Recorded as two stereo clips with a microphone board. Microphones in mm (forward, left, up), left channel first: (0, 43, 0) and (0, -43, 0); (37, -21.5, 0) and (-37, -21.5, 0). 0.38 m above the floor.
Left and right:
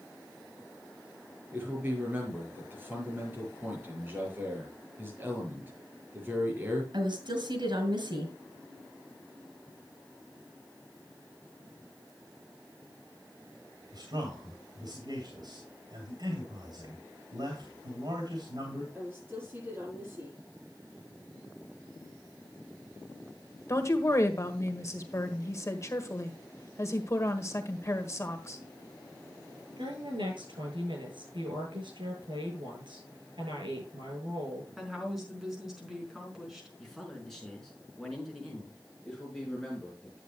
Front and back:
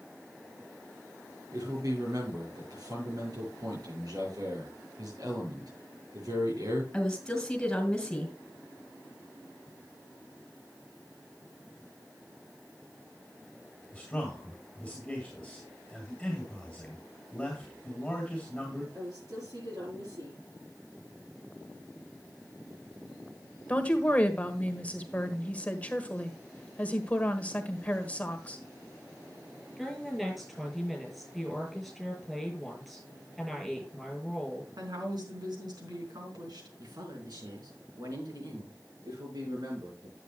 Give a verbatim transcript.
It will be remembered that the fundamental point in Javert, his element, the very air... I was still seated on Missy. The strong, the sagacious, and the enterprising left the largest number... I was still seated on Missy. Don't you worry about me, Missus Burden, he said cheerfully, as he put on a second pair of socks. During the next twenty minutes, the orchestra played once, and I ate my roll. And how was the business to be accomplished? He followed the chaise, went into the inn. It will be remembered that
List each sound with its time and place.
1.5 s a man speaking: 155° right, 6 m
6.9 s a woman speaking: 80° right, 3 m
13.9 s a man speaking: 80° right, 3 m
18.9 s a woman speaking: 150° right, 7.5 m
23.7 s a woman speaking: 60° left, 1.4 m
29.8 s a woman speaking: 90° right, 7.5 m
34.8 s a woman speaking: 175° right, 4.5 m
36.8 s a man speaking: 175° left, 5 m
39.0 s a man speaking: 170° left, 4.5 m